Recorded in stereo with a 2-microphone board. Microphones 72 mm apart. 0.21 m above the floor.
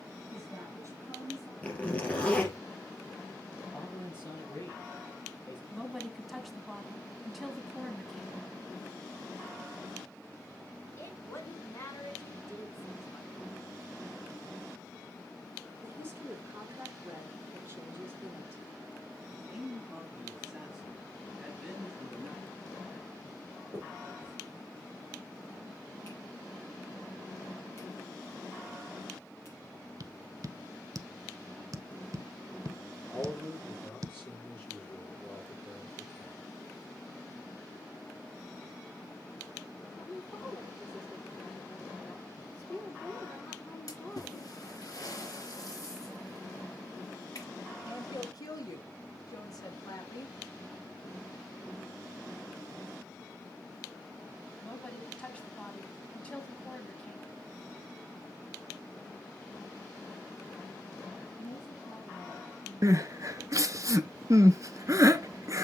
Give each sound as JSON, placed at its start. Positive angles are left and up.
{"t": 0.3, "sound": "a woman speaking", "side_deg": -45, "distance_m": 3.5}
{"t": 1.6, "sound": "a zipper", "side_deg": 20, "distance_m": 3.0}
{"t": 3.7, "sound": "a man speaking", "side_deg": 35, "distance_m": 5.0}
{"t": 5.7, "sound": "a woman speaking", "side_deg": 0, "distance_m": 1.6}
{"t": 11.0, "sound": "a woman speaking", "side_deg": 35, "distance_m": 2.0}
{"t": 15.8, "sound": "a woman speaking", "side_deg": -30, "distance_m": 2.5}
{"t": 19.3, "sound": "a man speaking", "side_deg": -10, "distance_m": 1.9}
{"t": 23.7, "sound": "a finger snap", "side_deg": 35, "distance_m": 5.0}
{"t": 30.0, "sound": "tapping", "side_deg": -50, "distance_m": 0.7}
{"t": 33.1, "sound": "a man speaking", "side_deg": 30, "distance_m": 6.0}
{"t": 40.0, "sound": "a woman speaking", "side_deg": 25, "distance_m": 6.0}
{"t": 43.9, "sound": "a splash", "side_deg": 55, "distance_m": 3.0}
{"t": 47.9, "sound": "a woman speaking", "side_deg": 60, "distance_m": 2.5}
{"t": 54.6, "sound": "a woman speaking", "side_deg": 15, "distance_m": 1.9}
{"t": 61.4, "sound": "a woman speaking", "side_deg": 55, "distance_m": 2.5}
{"t": 62.8, "sound": "crying", "side_deg": -45, "distance_m": 0.7}